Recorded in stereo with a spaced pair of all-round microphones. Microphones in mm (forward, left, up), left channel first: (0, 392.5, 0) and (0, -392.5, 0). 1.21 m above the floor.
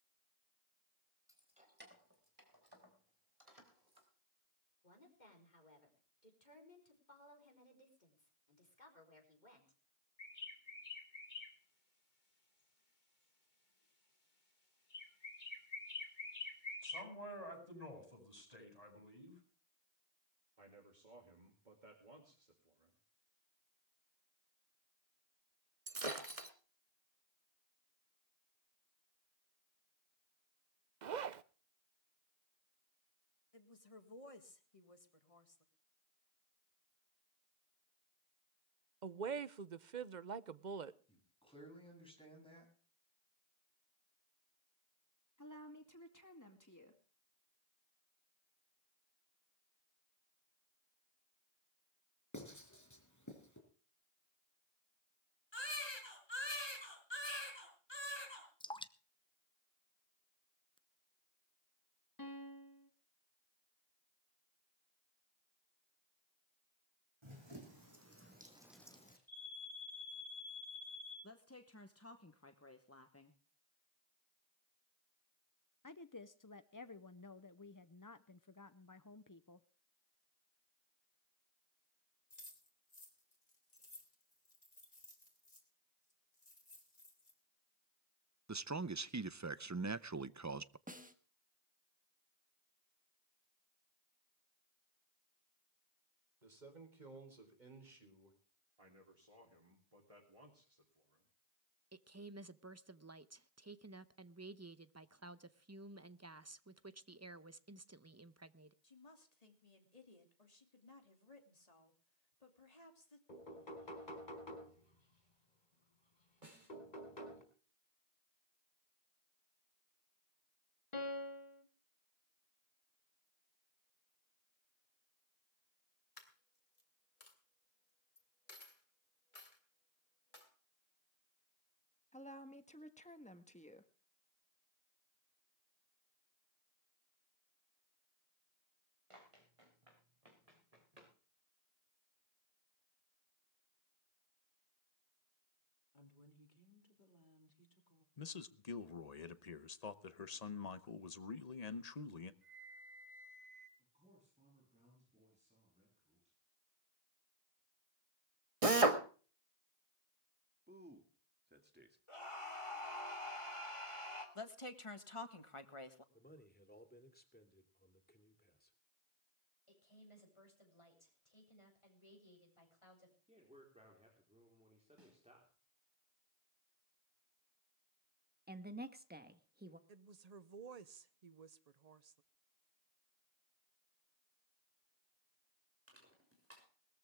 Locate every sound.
1.3 s keys jangling: 5° right (ahead or behind), 4 m; by 4.1 s 55° right (ahead or behind), 4 m
4.8 s a woman speaking: 65° left (ahead or behind), 5 m
10.2 s a bird: 75° left (ahead or behind), 3 m
16.8 s a man speaking: 50° left (ahead or behind), 8 m
20.6 s a man speaking: 70° right (ahead or behind), 2.5 m
25.9 s breaking glass: 45° right (ahead or behind), 1.6 m
31.0 s a zipper: 65° right (ahead or behind), 0.8 m
33.5 s a woman speaking: 45° left (ahead or behind), 2 m
39.0 s a woman speaking: 65° right (ahead or behind), 0.9 m
41.1 s a man speaking: 5° left (ahead or behind), 8 m
45.4 s a woman speaking: 25° left (ahead or behind), 2.5 m
52.3 s writing: 20° left (ahead or behind), 4.5 m
55.5 s a baby crying: 35° left (ahead or behind), 5 m
58.6 s dripping: 5° left (ahead or behind), 0.6 m
62.2 s a piano: 25° left (ahead or behind), 1.3 m
67.2 s running footsteps: 35° right (ahead or behind), 4 m; by 69.2 s 10° left (ahead or behind), 3 m
69.3 s an alarm: 25° left (ahead or behind), 9 m
71.2 s a woman speaking: 20° left (ahead or behind), 1.1 m
75.8 s a woman speaking: 25° left (ahead or behind), 0.7 m
82.3 s keys jangling: 85° left, 4 m
88.5 s a man speaking: 25° right (ahead or behind), 0.5 m
90.9 s a snare drum: 10° right (ahead or behind), 1.3 m
96.4 s a man speaking: 70° right (ahead or behind), 4.5 m
98.8 s a man speaking: 45° right (ahead or behind), 3.5 m
101.9 s a woman speaking: 20° right (ahead or behind), 0.8 m
108.8 s a woman speaking: 50° left (ahead or behind), 3 m
113.3 s knocking: 75° left (ahead or behind), 5 m
116.4 s a snare drum: 90° right, 4.5 m
120.9 s a piano: 40° left (ahead or behind), 1.3 m
126.2 s a dropped coin: 80° left, 3 m
132.1 s a woman speaking: 10° left (ahead or behind), 1.4 m
139.1 s running footsteps: 40° right (ahead or behind), 6.5 m; by 141.1 s 55° right (ahead or behind), 5.5 m
145.9 s a woman speaking: 80° left, 3 m
148.2 s a man speaking: 55° left (ahead or behind), 1.0 m
152.4 s a flute: 25° left (ahead or behind), 2.5 m
153.8 s a man speaking: 10° right (ahead or behind), 9.5 m
158.6 s a drill: 45° right (ahead or behind), 1.5 m
160.7 s a man speaking: 10° right (ahead or behind), 2.5 m
162.1 s a scream: 40° left (ahead or behind), 4 m
164.3 s a woman speaking: 40° left (ahead or behind), 1.7 m
166.1 s a man speaking: 10° left (ahead or behind), 2.5 m
169.7 s a woman speaking: 40° left (ahead or behind), 7.5 m
173.3 s a man speaking: 10° right (ahead or behind), 4 m
175.0 s a snare drum: 30° right (ahead or behind), 3.5 m
178.5 s a woman speaking: 10° right (ahead or behind), 1.4 m
179.9 s a woman speaking: 55° right (ahead or behind), 0.8 m
185.9 s crushing: 15° right (ahead or behind), 6.5 m